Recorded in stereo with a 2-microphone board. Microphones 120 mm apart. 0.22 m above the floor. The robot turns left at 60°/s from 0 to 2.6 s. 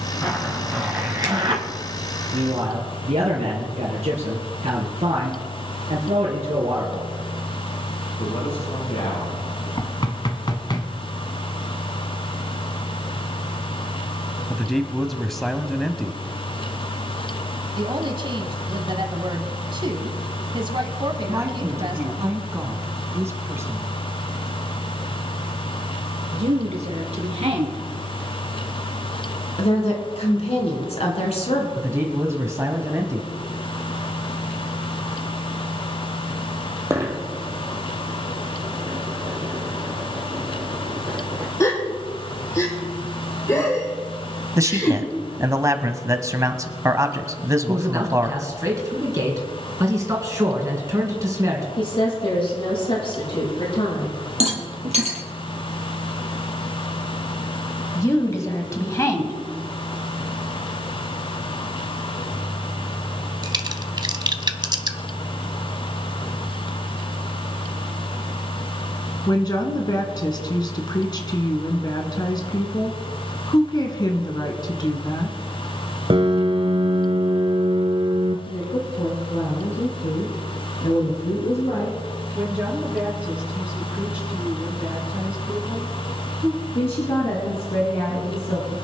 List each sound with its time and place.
0.2 s a zipper: 25° left (ahead or behind), 2.5 m; by 1.6 s 50° right (ahead or behind), 2.5 m
2.3 s a man speaking: 55° right (ahead or behind), 4 m; by 7.1 s 70° right (ahead or behind), 4 m
8.2 s a man speaking: 65° left (ahead or behind), 7 m
9.8 s knocking: 40° left (ahead or behind), 1.1 m
14.5 s a man speaking: centre (ahead or behind), 1.1 m
17.8 s a woman speaking: 45° right (ahead or behind), 1.6 m
21.3 s a woman speaking: 20° right (ahead or behind), 1.8 m
26.3 s a woman speaking: 65° right (ahead or behind), 3.5 m
29.6 s a woman speaking: 60° left (ahead or behind), 3 m
31.8 s a man speaking: 25° right (ahead or behind), 1.4 m
36.9 s a dropped coin: 25° right (ahead or behind), 2.5 m
41.6 s a gasp: 25° left (ahead or behind), 3 m
44.6 s a man speaking: 30° right (ahead or behind), 1.0 m
47.7 s a man speaking: 30° right (ahead or behind), 3 m
51.8 s a woman speaking: 55° left (ahead or behind), 8 m
54.4 s a rattle: 70° right (ahead or behind), 3.5 m
58.0 s a woman speaking: 25° left (ahead or behind), 1.5 m
63.4 s a crack: 40° right (ahead or behind), 0.8 m
69.3 s a woman speaking: 35° left (ahead or behind), 1.8 m
76.1 s a piano: 50° right (ahead or behind), 1.0 m
78.5 s a woman speaking: 60° left (ahead or behind), 3 m
82.3 s a woman speaking: 10° right (ahead or behind), 6 m
86.8 s a woman speaking: 50° left (ahead or behind), 2.5 m